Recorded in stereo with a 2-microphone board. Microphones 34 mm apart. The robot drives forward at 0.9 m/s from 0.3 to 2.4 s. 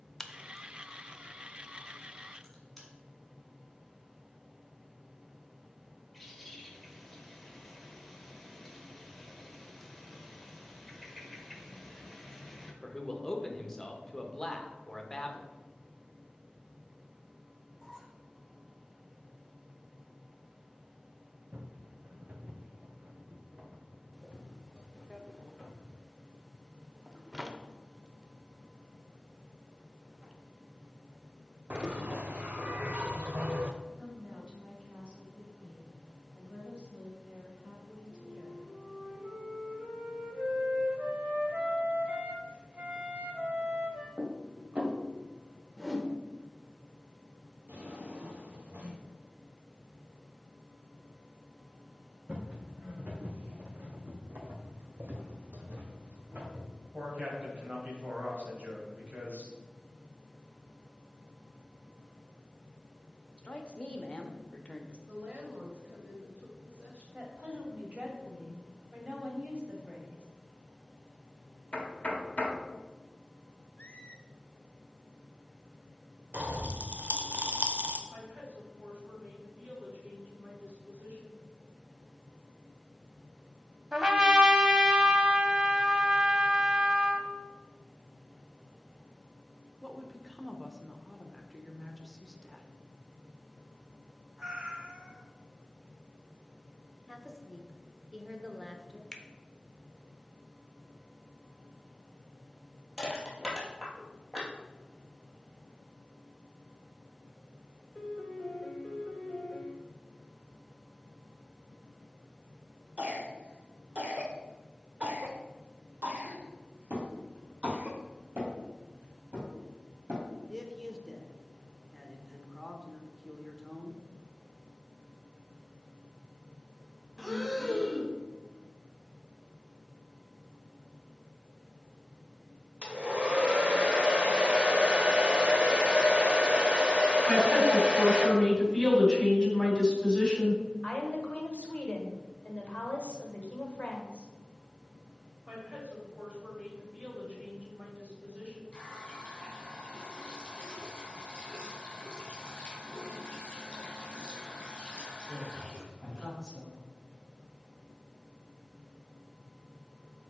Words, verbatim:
or who will open himself to a black or a babbler. Poor captain cannot be far off, said Job, because... Strikes me, ma'am, returned the landlord's come in and took possession. That puzzles me dreadfully, for no one used the phrase. My pets, of course, were made to feel the change in my disposition. What would become of us in the autumn after your Majesty's death? Half asleep, he heard the laughter. For me to feel the change in my disposition. I am the Queen of Sweden, in the palace of the King of France. My pets, of course, were made to feel the change in my disposition. I thought so.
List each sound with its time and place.
0.2 s a crack: 15° left (ahead or behind), 0.6 m; by 2.9 s 5° left (ahead or behind), 2.5 m
6.1 s a bird: 5° left (ahead or behind), 1.0 m
12.8 s a man speaking: 15° left (ahead or behind), 0.8 m
17.8 s a squeak: 10° left (ahead or behind), 3 m
21.5 s footsteps: 70° right (ahead or behind), 1.3 m; by 25.9 s 5° left (ahead or behind), 2.5 m
25.1 s a drawer: 15° right (ahead or behind), 0.5 m
31.7 s a bell: 45° right (ahead or behind), 0.6 m
34.0 s a woman speaking: 25° right (ahead or behind), 2.5 m
38.1 s a flute: 45° right (ahead or behind), 1.5 m
44.2 s dishes clattering: 35° right (ahead or behind), 1.4 m
45.8 s a whoosh: 5° right (ahead or behind), 0.8 m
47.7 s a drawer: 60° right (ahead or behind), 2.5 m
52.3 s footsteps: 40° right (ahead or behind), 1.6 m; by 56.7 s 45° right (ahead or behind), 1.7 m
56.9 s a man speaking: 40° right (ahead or behind), 2.5 m
63.4 s a woman speaking: 35° left (ahead or behind), 0.9 m
65.1 s a woman speaking: 40° right (ahead or behind), 1.8 m
67.1 s a woman speaking: 40° right (ahead or behind), 1.9 m
71.7 s knocking: 35° left (ahead or behind), 1.1 m
73.8 s a squeak: 45° left (ahead or behind), 1.0 m
76.3 s a pop: 45° right (ahead or behind), 0.7 m
78.1 s a woman speaking: 45° right (ahead or behind), 2.5 m
83.9 s a trumpet: 25° right (ahead or behind), 0.6 m
89.8 s a woman speaking: centre (ahead or behind), 0.8 m
94.4 s a cat meowing: 25° right (ahead or behind), 1.0 m
97.1 s a woman speaking: 15° right (ahead or behind), 0.8 m
99.1 s a finger snap: 20° left (ahead or behind), 0.7 m
103.0 s crushing: 5° left (ahead or behind), 2.5 m
108.0 s a piano: 20° left (ahead or behind), 1.0 m
113.0 s a cough: 40° right (ahead or behind), 1.2 m
116.9 s hammering: 75° right (ahead or behind), 2.5 m
120.5 s a man speaking: 5° left (ahead or behind), 0.8 m
127.2 s breathing: centre (ahead or behind), 0.9 m
132.8 s a hair dryer: 35° right (ahead or behind), 1.5 m
137.3 s a woman speaking: 15° left (ahead or behind), 3 m
140.8 s a woman speaking: 40° left (ahead or behind), 1.2 m
145.5 s a woman speaking: 35° right (ahead or behind), 2 m
148.7 s a running tap: 35° left (ahead or behind), 2.5 m
155.3 s a woman speaking: 5° right (ahead or behind), 3 m